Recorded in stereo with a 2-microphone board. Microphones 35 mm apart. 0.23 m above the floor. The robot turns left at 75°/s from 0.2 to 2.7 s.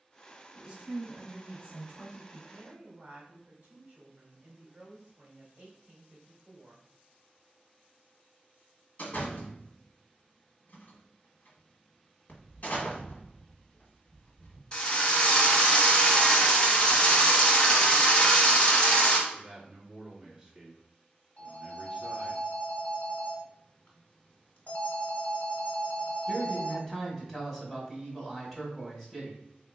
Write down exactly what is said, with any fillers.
It was trained underneath some twenty people. Mary arrived with her two children in the early spring of eighteen fifty-four. So that no mortal may escape, but on every side. Jerry didn't have time to tell us about the Eagle Eye Turquoise, did he?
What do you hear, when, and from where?
0.6 s a woman speaking: 50° right, 1.8 m; by 2.4 s 170° left, 1.8 m
2.5 s a woman speaking: 15° right (ahead or behind), 2 m; by 6.8 s 30° right (ahead or behind), 2 m
9.0 s a door slam: 45° left (ahead or behind), 1.3 m
14.7 s a drill: 30° left (ahead or behind), 0.9 m
19.3 s a man speaking: 20° right (ahead or behind), 1.9 m
21.4 s a phone ringing: 45° left (ahead or behind), 1.4 m
26.3 s a man speaking: 10° left (ahead or behind), 1.1 m